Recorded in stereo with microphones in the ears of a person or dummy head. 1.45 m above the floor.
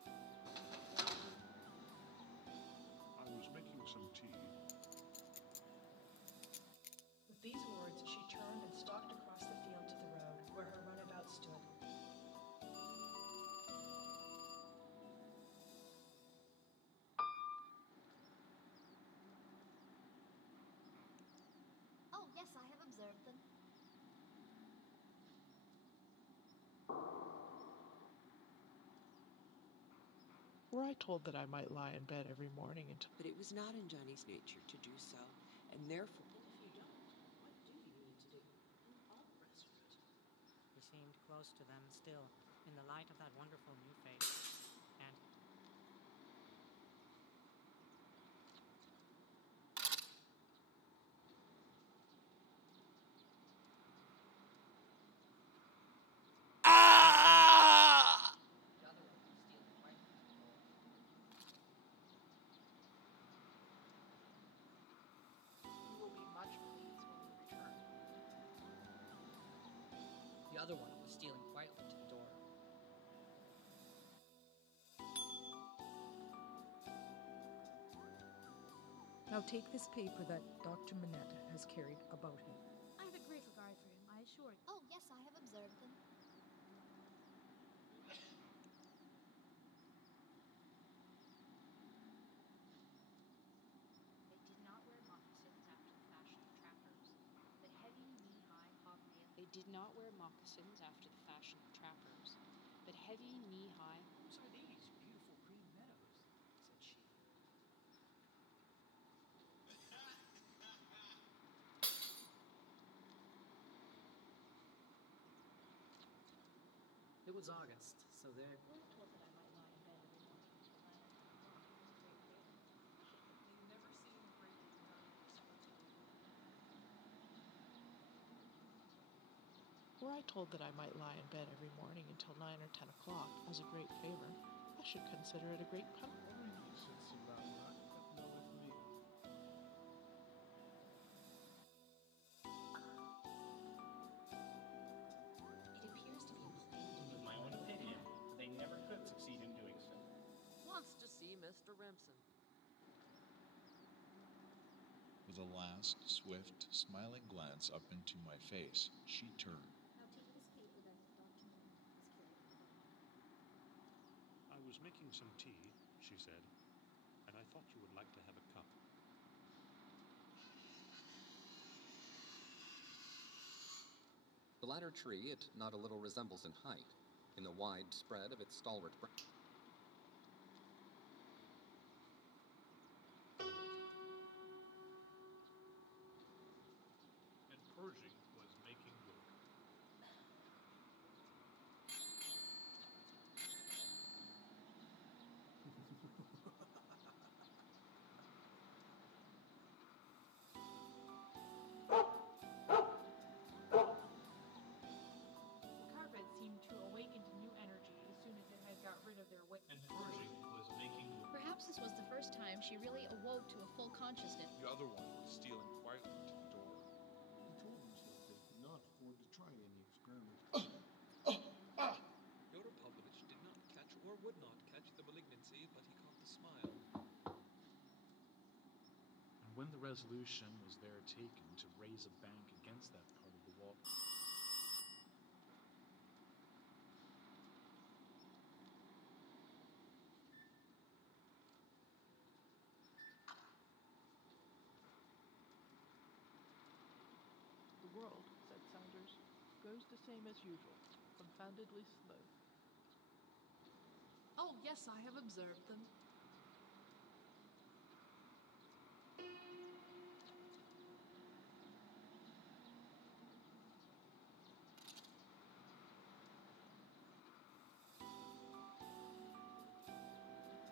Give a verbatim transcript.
I was making some tea. With these words, she turned and stalked across the field to the road, where her runabout stood. Oh, yes, I have observed them. Were I told that I might lie in bed every morning until... But it was not in Johnny's nature to do so, and therefore... And if you don't, what do you need to do? And I'll press for it. He seemed close to them still, in the light of that wonderful new face, and... The other one was stealing quietly to the door. Now take this paper that Doctor Manette has carried about him. I have a great regard for him, I assure you. Oh, yes, I have observed them. They did not wear moccasins after the fashion of trappers. The heavy, knee-high hobnail. They did not wear moccasins after the fashion of trappers, but heavy, knee-high. Whose are these beautiful green meadows? Said she. It was August, so there. We were told that I might lie in bed every morning until I had You've never seen a great Were I told that I might lie in bed every morning until nine or ten o'clock as a great favor, I should consider it a great punishment. It appears to be implied in my own opinion, but they never could succeed in doing so. Wants to see Mister Remsen. With a last, swift, smiling glance up into my face, she turned. I was making some tea, she said, and I thought you would like to have a cup. The latter tree it not a little resembles in height, in the wide spread of its stalwart branch. And Pershing was making good. Perhaps this was the first time she really awoke to a full consciousness. The other one was stealing quietly to the door. He told himself they could not afford to try any experiments. Fyodor Pavlovich did not catch or would not catch the malignancy, but he caught the smile. And when the resolution was there taken to raise a bank against that part of the wall... The world, said Saunders, goes the same as usual, confoundedly slow. Oh, yes, I have observed them.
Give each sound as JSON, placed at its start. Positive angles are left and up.
{"t": 0.5, "sound": "a crack", "side_deg": -25, "distance_m": 3.0}
{"t": 3.2, "sound": "a man speaking", "side_deg": -60, "distance_m": 2.5}
{"t": 4.7, "sound": "a clink", "side_deg": 45, "distance_m": 0.5}
{"t": 7.3, "sound": "a woman speaking", "side_deg": -25, "distance_m": 6.0}
{"t": 12.7, "sound": "a phone ringing", "side_deg": -35, "distance_m": 3.0}
{"t": 17.2, "sound": "a piano", "side_deg": 0, "distance_m": 1.6}
{"t": 22.1, "sound": "a woman speaking", "side_deg": -20, "distance_m": 2.5}
{"t": 26.9, "sound": "an explosion", "side_deg": 65, "distance_m": 1.2}
{"t": 30.7, "sound": "a woman speaking", "side_deg": 25, "distance_m": 0.6}
{"t": 33.2, "sound": "a woman speaking", "side_deg": 70, "distance_m": 1.2}
{"t": 36.3, "sound": "a woman speaking", "side_deg": 30, "distance_m": 5.5}
{"t": 40.8, "sound": "a man speaking", "side_deg": 75, "distance_m": 0.9}
{"t": 44.2, "sound": "breaking glass", "side_deg": 60, "distance_m": 7.5}
{"t": 49.8, "sound": "a camera shutter", "side_deg": -65, "distance_m": 2.0}
{"t": 56.6, "sound": "a scream", "side_deg": -10, "distance_m": 0.5}
{"t": 58.8, "sound": "a man speaking", "side_deg": -25, "distance_m": 8.0}
{"t": 61.3, "sound": "a camera shutter", "side_deg": -10, "distance_m": 1.3}
{"t": 65.9, "sound": "a woman speaking", "side_deg": 10, "distance_m": 2.5}
{"t": 70.5, "sound": "a man speaking", "side_deg": -35, "distance_m": 0.9}
{"t": 75.2, "sound": "a bell", "side_deg": -5, "distance_m": 0.6}
{"t": 79.3, "sound": "a woman speaking", "side_deg": 45, "distance_m": 0.6}
{"t": 83.0, "sound": "a woman speaking", "side_deg": 65, "distance_m": 1.0}
{"t": 84.7, "sound": "a woman speaking", "side_deg": -20, "distance_m": 1.0}
{"t": 87.9, "sound": "a sneeze", "side_deg": -15, "distance_m": 8.5}
{"t": 94.3, "sound": "a woman speaking", "side_deg": -10, "distance_m": 3.5}
{"t": 99.4, "sound": "a woman speaking", "side_deg": 40, "distance_m": 1.1}
{"t": 104.2, "sound": "a man speaking", "side_deg": -50, "distance_m": 3.0}
{"t": 109.7, "sound": "laughter", "side_deg": 45, "distance_m": 4.5}
{"t": 111.8, "sound": "breaking glass", "side_deg": -30, "distance_m": 2.0}
{"t": 117.3, "sound": "a man speaking", "side_deg": -65, "distance_m": 2.0}
{"t": 118.7, "sound": "a woman speaking", "side_deg": -30, "distance_m": 3.5}
{"t": 123.5, "sound": "a woman speaking", "side_deg": 5, "distance_m": 8.5}
{"t": 130.0, "sound": "a woman speaking", "side_deg": 35, "distance_m": 0.7}
{"t": 136.2, "sound": "a man speaking", "side_deg": 65, "distance_m": 1.9}
{"t": 142.7, "sound": "a clap", "side_deg": 40, "distance_m": 9.0}
{"t": 145.7, "sound": "a woman speaking", "side_deg": -50, "distance_m": 6.5}
{"t": 147.1, "sound": "a man speaking", "side_deg": -40, "distance_m": 7.0}
{"t": 150.7, "sound": "a woman speaking", "side_deg": -15, "distance_m": 0.6}
{"t": 155.3, "sound": "a man speaking", "side_deg": -30, "distance_m": 1.0}
{"t": 160.0, "sound": "a woman speaking", "side_deg": 50, "distance_m": 4.0}
{"t": 164.5, "sound": "a man speaking", "side_deg": 50, "distance_m": 1.1}
{"t": 170.3, "sound": "cutlery clinking", "side_deg": 15, "distance_m": 9.0}
{"t": 174.6, "sound": "a man speaking", "side_deg": -20, "distance_m": 1.0}
{"t": 179.2, "sound": "a finger snap", "side_deg": -80, "distance_m": 0.7}
{"t": 183.4, "sound": "a piano", "side_deg": -50, "distance_m": 4.5}
{"t": 187.5, "sound": "a man speaking", "side_deg": -5, "distance_m": 2.5}
{"t": 190.0, "sound": "a bicycle bell", "side_deg": -35, "distance_m": 5.0}
{"t": 195.6, "sound": "laughter", "side_deg": -75, "distance_m": 1.2}
{"t": 201.9, "sound": "a dog barking", "side_deg": 45, "distance_m": 2.5}
{"t": 205.8, "sound": "a woman speaking", "side_deg": -30, "distance_m": 2.0}
{"t": 209.7, "sound": "a man speaking", "side_deg": -30, "distance_m": 10.0}
{"t": 211.3, "sound": "a woman speaking", "side_deg": -50, "distance_m": 1.2}
{"t": 214.6, "sound": "a man speaking", "side_deg": 55, "distance_m": 0.7}
{"t": 217.5, "sound": "a man speaking", "side_deg": 85, "distance_m": 2.0}
{"t": 220.5, "sound": "a shout", "side_deg": -40, "distance_m": 1.7}
{"t": 222.5, "sound": "a man speaking", "side_deg": -55, "distance_m": 1.9}
{"t": 226.6, "sound": "knocking", "side_deg": -10, "distance_m": 0.5}
{"t": 229.4, "sound": "a man speaking", "side_deg": 5, "distance_m": 1.5}
{"t": 233.8, "sound": "a phone ringing", "side_deg": 25, "distance_m": 1.0}
{"t": 240.2, "sound": "a microwave", "side_deg": 20, "distance_m": 4.5}
{"t": 243.3, "sound": "a clap", "side_deg": 30, "distance_m": 9.5}
{"t": 247.8, "sound": "a woman speaking", "side_deg": 5, "distance_m": 0.6}
{"t": 254.4, "sound": "a woman speaking", "side_deg": -65, "distance_m": 1.4}
{"t": 259.2, "sound": "a piano", "side_deg": -50, "distance_m": 0.8}
{"t": 264.8, "sound": "a camera shutter", "side_deg": -50, "distance_m": 2.5}